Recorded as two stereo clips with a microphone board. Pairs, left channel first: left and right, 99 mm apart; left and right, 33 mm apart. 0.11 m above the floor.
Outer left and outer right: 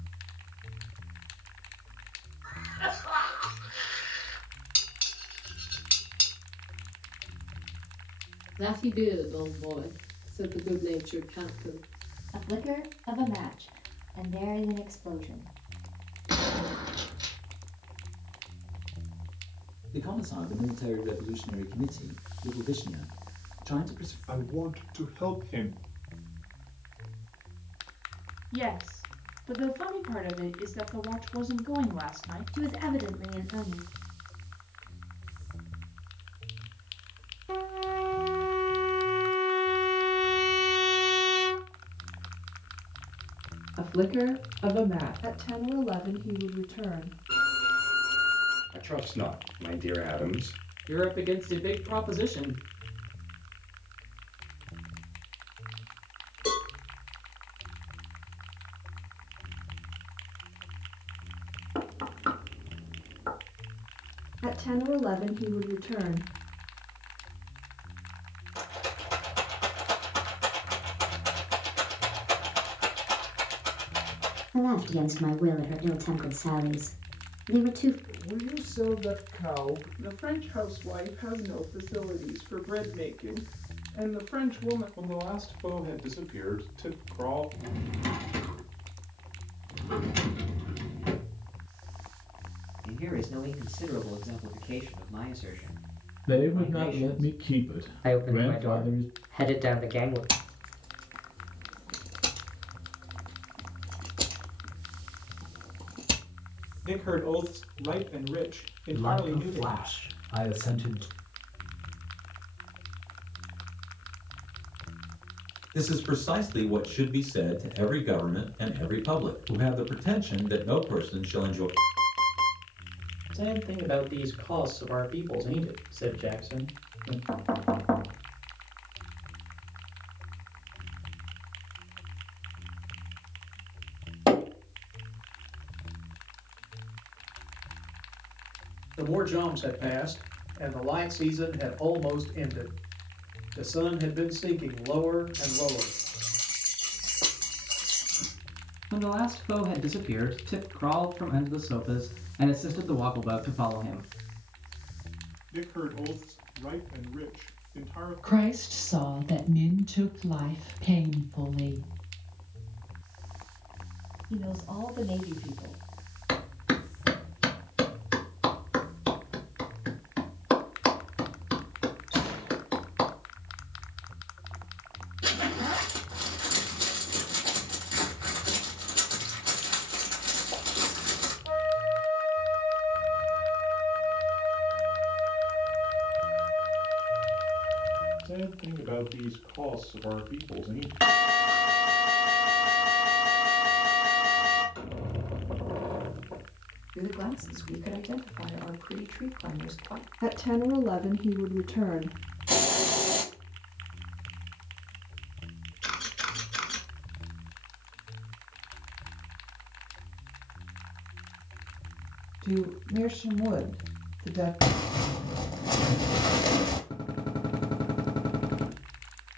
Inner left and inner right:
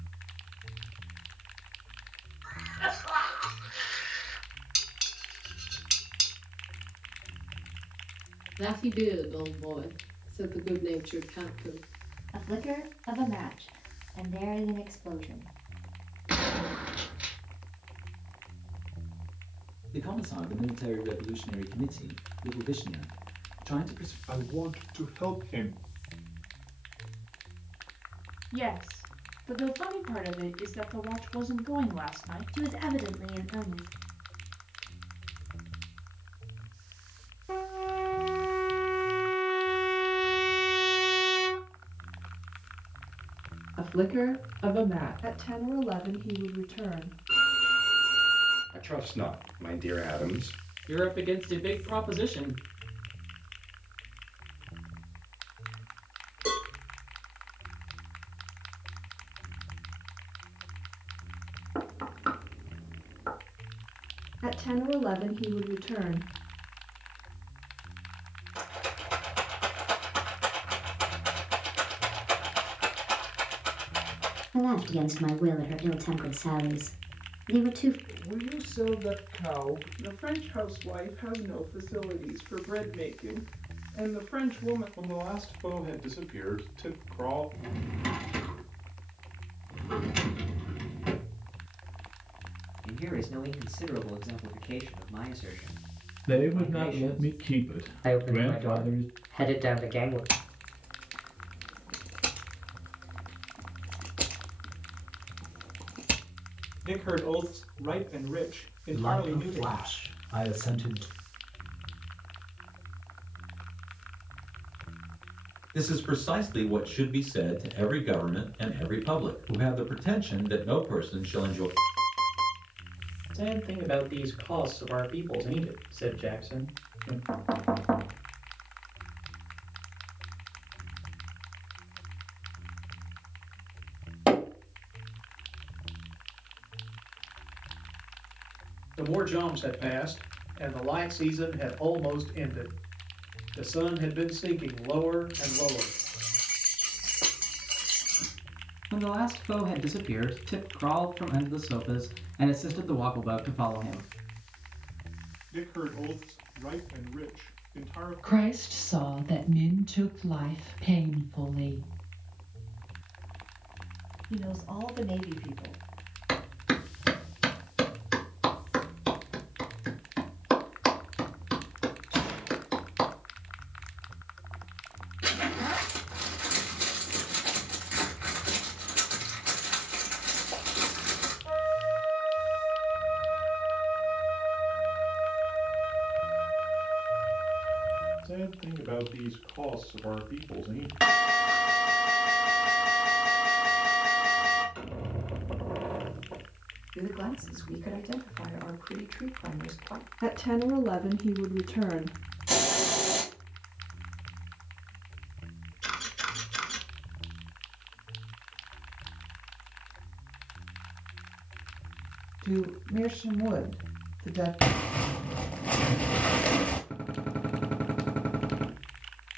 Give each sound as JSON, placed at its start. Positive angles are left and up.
{"t": 2.4, "sound": "a cough", "side_deg": 10, "distance_m": 1.1}
{"t": 4.8, "sound": "dishes clattering", "side_deg": -15, "distance_m": 1.2}
{"t": 8.6, "sound": "a woman speaking", "side_deg": -35, "distance_m": 1.9}
{"t": 12.3, "sound": "a woman speaking", "side_deg": -35, "distance_m": 2.0}
{"t": 16.3, "sound": "a gunshot", "side_deg": -45, "distance_m": 0.6}
{"t": 19.9, "sound": "a man speaking", "side_deg": -40, "distance_m": 1.6}
{"t": 24.3, "sound": "a man speaking", "side_deg": -30, "distance_m": 2.0}
{"t": 28.5, "sound": "a woman speaking", "side_deg": -10, "distance_m": 1.8}
{"t": 32.5, "sound": "a woman speaking", "side_deg": -20, "distance_m": 1.6}
{"t": 37.5, "sound": "a trumpet", "side_deg": 0, "distance_m": 0.5}
{"t": 43.8, "sound": "a woman speaking", "side_deg": -25, "distance_m": 1.4}
{"t": 45.2, "sound": "a woman speaking", "side_deg": 20, "distance_m": 1.1}
{"t": 47.3, "sound": "a violin", "side_deg": -25, "distance_m": 1.4}
{"t": 48.7, "sound": "a man speaking", "side_deg": -25, "distance_m": 1.9}
{"t": 50.9, "sound": "a woman speaking", "side_deg": -30, "distance_m": 1.2}
{"t": 56.5, "sound": "a cowbell", "side_deg": -50, "distance_m": 2.0}
{"t": 61.8, "sound": "knocking", "side_deg": -20, "distance_m": 0.8}
{"t": 64.4, "sound": "a woman speaking", "side_deg": -20, "distance_m": 1.1}
{"t": 68.5, "sound": "a rattle", "side_deg": -35, "distance_m": 2.0}
{"t": 74.5, "sound": "a woman speaking", "side_deg": -25, "distance_m": 1.1}
{"t": 78.1, "sound": "a man speaking", "side_deg": 25, "distance_m": 1.2}
{"t": 80.0, "sound": "a woman speaking", "side_deg": -20, "distance_m": 1.8}
{"t": 85.0, "sound": "a man speaking", "side_deg": -35, "distance_m": 1.6}
{"t": 87.5, "sound": "a drawer", "side_deg": -25, "distance_m": 1.4}
{"t": 92.8, "sound": "a man speaking", "side_deg": -20, "distance_m": 1.4}
{"t": 96.3, "sound": "a man speaking", "side_deg": 35, "distance_m": 1.3}
{"t": 98.0, "sound": "a man speaking", "side_deg": 5, "distance_m": 1.2}
{"t": 100.3, "sound": "scissors", "side_deg": -55, "distance_m": 0.8}
{"t": 106.8, "sound": "a man speaking", "side_deg": -30, "distance_m": 2.0}
{"t": 108.9, "sound": "a man speaking", "side_deg": 20, "distance_m": 1.2}
{"t": 115.7, "sound": "a man speaking", "side_deg": -30, "distance_m": 1.7}
{"t": 121.8, "sound": "an alarm clock", "side_deg": -5, "distance_m": 1.0}
{"t": 123.3, "sound": "a man speaking", "side_deg": -40, "distance_m": 1.7}
{"t": 127.3, "sound": "knocking", "side_deg": 0, "distance_m": 0.9}
{"t": 134.3, "sound": "hammering", "side_deg": -45, "distance_m": 2.5}
{"t": 139.0, "sound": "a man speaking", "side_deg": -30, "distance_m": 1.9}
{"t": 145.3, "sound": "keys jangling", "side_deg": -45, "distance_m": 1.5}
{"t": 148.9, "sound": "a man speaking", "side_deg": -15, "distance_m": 1.9}
{"t": 155.5, "sound": "a man speaking", "side_deg": -30, "distance_m": 1.6}
{"t": 158.2, "sound": "a woman speaking", "side_deg": -30, "distance_m": 1.5}
{"t": 164.3, "sound": "a woman speaking", "side_deg": -55, "distance_m": 2.5}
{"t": 166.3, "sound": "a clap", "side_deg": 15, "distance_m": 0.9}
{"t": 172.1, "sound": "a gunshot", "side_deg": -50, "distance_m": 2.5}
{"t": 175.2, "sound": "a zipper", "side_deg": -55, "distance_m": 1.4}
{"t": 181.4, "sound": "a flute", "side_deg": -50, "distance_m": 2.5}
{"t": 188.2, "sound": "a man speaking", "side_deg": -35, "distance_m": 1.3}
{"t": 191.0, "sound": "an alarm", "side_deg": -25, "distance_m": 1.3}
{"t": 194.8, "sound": "a squeak", "side_deg": -45, "distance_m": 1.4}
{"t": 196.9, "sound": "a woman speaking", "side_deg": -35, "distance_m": 2.0}
{"t": 200.2, "sound": "a woman speaking", "side_deg": -30, "distance_m": 2.0}
{"t": 202.5, "sound": "a hiss", "side_deg": -20, "distance_m": 1.2}
{"t": 205.8, "sound": "a camera shutter", "side_deg": 5, "distance_m": 0.6}
{"t": 212.4, "sound": "a woman speaking", "side_deg": -55, "distance_m": 2.5}
{"t": 214.6, "sound": "tearing paper", "side_deg": 45, "distance_m": 0.6}
{"t": 216.9, "sound": "a gunshot", "side_deg": 50, "distance_m": 0.5}